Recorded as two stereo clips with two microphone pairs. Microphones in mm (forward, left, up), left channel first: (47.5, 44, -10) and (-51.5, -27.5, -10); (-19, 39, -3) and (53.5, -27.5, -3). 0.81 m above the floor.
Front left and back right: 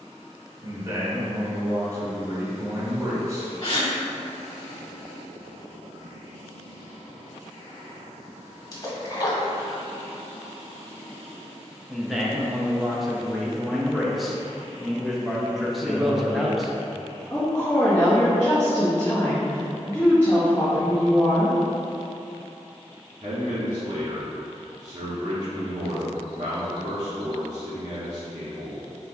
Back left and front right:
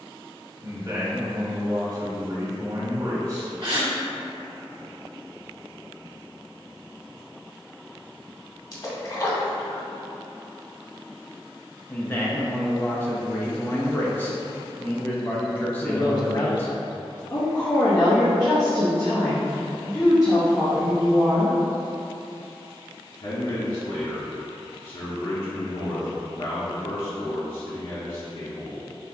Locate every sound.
0.6 s a man speaking: 85° right, 1.4 m
3.6 s a gasp: 10° right, 1.3 m
8.7 s a splash: 95° left, 1.6 m
11.9 s a man speaking: 125° left, 0.7 m
15.8 s a man speaking: 130° left, 0.6 m
17.3 s a woman speaking: 110° left, 1.1 m
23.2 s a man speaking: 160° left, 0.9 m